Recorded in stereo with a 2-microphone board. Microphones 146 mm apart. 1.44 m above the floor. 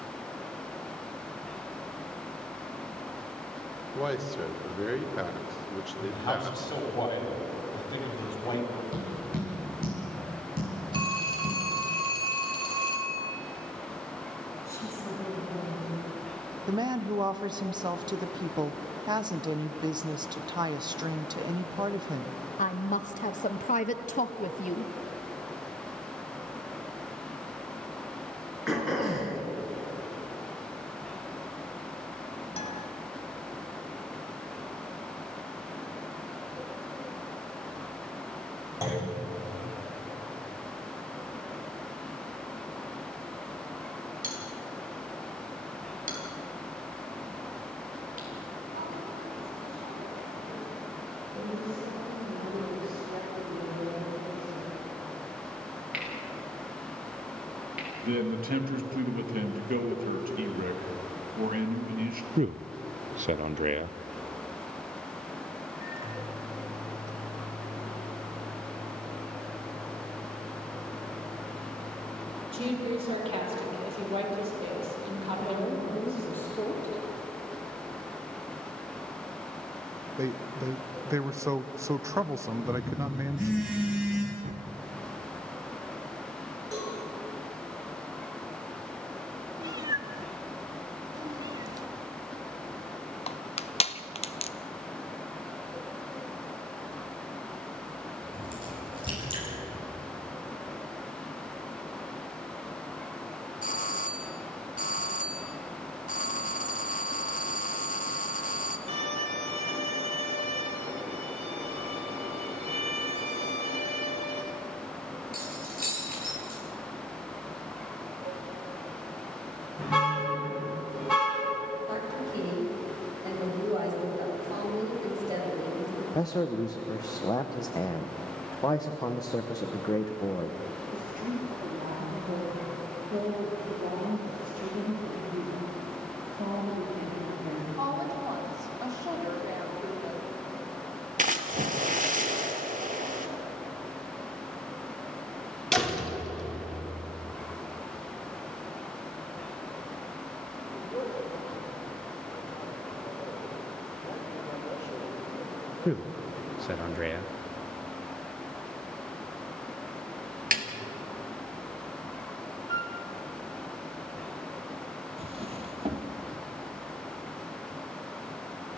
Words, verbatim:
Why, sir? The very facts which they pass. The house is so quiet. I think of those white. The man who offers himself to the people hasn't any business to tie a string to any part of him. I must have some private talk with you. Then the temptress pleaded with him to go with her to Erech, or Anu and his crew, said Andrea. Jude grew sarcastic as he wiped his face, and Caballero lose his throat. They, they, they were so, so troublesome that I could not manage. Professor Lucifer slapped his hand twice upon the surface of the great orb. The strength of the last orb filled the long streams of beauty, solid and transparent. All at once, a shudder ran through them. True, said Andrea.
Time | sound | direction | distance
4.0 | a man speaking | centre (ahead or behind) | 1.4 m
6.0 | a man speaking | 25° left (ahead or behind) | 4 m
8.9 | tapping | 80° right | 9 m
10.9 | a phone ringing | 35° right (ahead or behind) | 5 m
14.7 | a woman speaking | 15° left (ahead or behind) | 9 m
16.7 | a woman speaking | 30° right (ahead or behind) | 1.0 m
22.6 | a woman speaking | 60° left (ahead or behind) | 0.9 m
28.7 | throat clearing | centre (ahead or behind) | 5.5 m
32.6 | a guitar | 45° left (ahead or behind) | 2 m
38.8 | a clunk | 20° right (ahead or behind) | 6.5 m
44.2 | a bell | 65° right (ahead or behind) | 5 m
48.7 | a woman speaking | 85° right | 8.5 m
51.3 | a woman speaking | 80° right | 4 m
55.9 | cutlery clinking | 10° right (ahead or behind) | 6 m
58.0 | a man speaking | 80° right | 2 m
62.4 | a man speaking | 55° right (ahead or behind) | 0.5 m
65.8 | a microwave | 20° right (ahead or behind) | 4.5 m
72.5 | a woman speaking | 40° right (ahead or behind) | 5.5 m
75.3 | a woman speaking | 15° left (ahead or behind) | 3.5 m
80.2 | a man speaking | 20° right (ahead or behind) | 0.7 m
82.6 | a phone buzzing | 5° right (ahead or behind) | 6 m
84.4 | a whoosh | 60° right (ahead or behind) | 0.8 m
86.7 | a cowbell | 25° right (ahead or behind) | 9.5 m
89.6 | a cat meowing | 25° right (ahead or behind) | 0.9 m
93.3 | crushing | 45° left (ahead or behind) | 0.7 m
98.2 | a crack | 35° right (ahead or behind) | 7 m
103.6 | a doorbell | 60° left (ahead or behind) | 1.6 m
108.9 | a violin | 45° right (ahead or behind) | 3.5 m
115.3 | keys jangling | 80° right | 9.5 m
118.2 | a cowbell | 85° right | 1.9 m
119.8 | a car horn | 5° right (ahead or behind) | 6 m
121.9 | a woman speaking | 25° right (ahead or behind) | 8 m
126.1 | a man speaking | 25° left (ahead or behind) | 1.0 m
130.9 | a woman speaking | 65° right (ahead or behind) | 3.5 m
137.8 | a woman speaking | 25° right (ahead or behind) | 4 m
141.2 | a splash | 65° right (ahead or behind) | 1.9 m
145.7 | a door slam | 5° left (ahead or behind) | 3 m
150.7 | a man speaking | 15° left (ahead or behind) | 4.5 m
155.8 | a man speaking | centre (ahead or behind) | 0.8 m
160.5 | a snare drum | 75° right (ahead or behind) | 1.9 m
162.7 | a flute | 25° left (ahead or behind) | 2.5 m
165.2 | a drawer | 40° right (ahead or behind) | 1.2 m